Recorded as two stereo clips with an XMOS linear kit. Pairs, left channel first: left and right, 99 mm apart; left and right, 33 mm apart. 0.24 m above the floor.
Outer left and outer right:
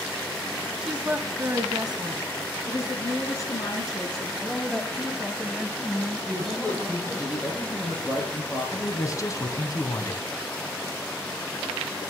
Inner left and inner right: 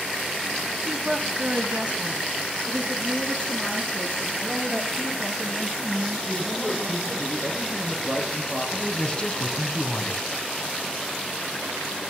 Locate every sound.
0.8 s a woman speaking: 5° right (ahead or behind), 1.1 m; by 2.2 s 50° right (ahead or behind), 1.6 m
2.7 s a woman speaking: 35° left (ahead or behind), 4 m
4.4 s a man speaking: centre (ahead or behind), 1.5 m
6.2 s a man speaking: 15° left (ahead or behind), 7 m
8.7 s a man speaking: 30° left (ahead or behind), 2.0 m